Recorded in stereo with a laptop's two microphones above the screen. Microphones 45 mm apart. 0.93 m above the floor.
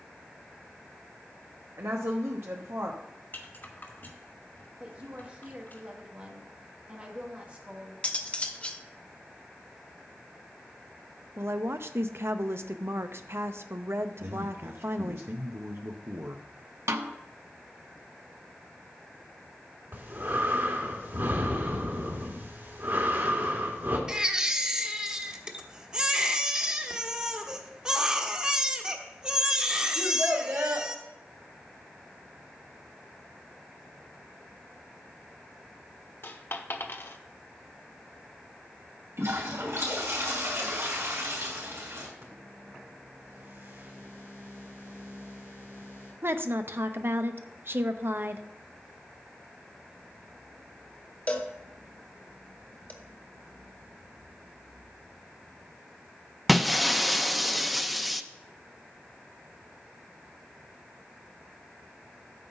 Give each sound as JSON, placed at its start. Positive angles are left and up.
{"t": 1.8, "sound": "a woman speaking", "side_deg": -75, "distance_m": 0.9}
{"t": 3.3, "sound": "a rattle", "side_deg": 50, "distance_m": 1.7}
{"t": 4.8, "sound": "a woman speaking", "side_deg": -30, "distance_m": 1.5}
{"t": 8.0, "sound": "cutlery clinking", "side_deg": 25, "distance_m": 0.6}
{"t": 11.4, "sound": "a woman speaking", "side_deg": -65, "distance_m": 0.6}
{"t": 14.2, "sound": "a man speaking", "side_deg": -55, "distance_m": 0.7}
{"t": 16.9, "sound": "a snare drum", "side_deg": -80, "distance_m": 0.8}
{"t": 19.9, "sound": "breathing", "side_deg": -60, "distance_m": 2.5}
{"t": 24.1, "sound": "a baby crying", "side_deg": -20, "distance_m": 1.2}
{"t": 29.9, "sound": "a child speaking", "side_deg": -80, "distance_m": 3.0}
{"t": 36.2, "sound": "a dropped coin", "side_deg": 55, "distance_m": 0.7}
{"t": 39.2, "sound": "a toilet flushing", "side_deg": -85, "distance_m": 4.0}
{"t": 42.2, "sound": "a microwave", "side_deg": -65, "distance_m": 3.5}
{"t": 46.2, "sound": "a woman speaking", "side_deg": -55, "distance_m": 0.6}
{"t": 51.3, "sound": "a cowbell", "side_deg": 35, "distance_m": 1.1}
{"t": 56.5, "sound": "breaking glass", "side_deg": 0, "distance_m": 0.6}